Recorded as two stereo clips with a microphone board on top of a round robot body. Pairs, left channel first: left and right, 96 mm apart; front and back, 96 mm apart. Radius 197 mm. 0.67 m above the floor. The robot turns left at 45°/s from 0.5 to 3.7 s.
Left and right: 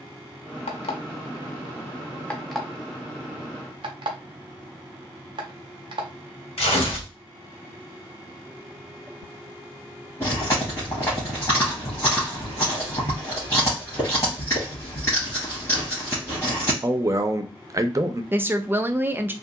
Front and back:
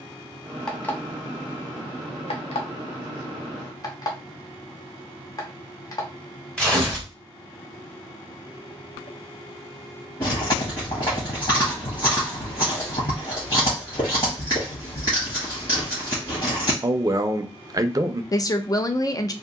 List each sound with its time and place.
0.7 s an alarm clock: 85° left, 0.6 m; by 6.1 s 55° right, 0.6 m
6.6 s tearing paper: 80° left, 1.4 m
10.2 s chewing: 35° left, 0.5 m
16.8 s a man speaking: 140° right, 0.6 m
18.3 s a woman speaking: 30° right, 0.6 m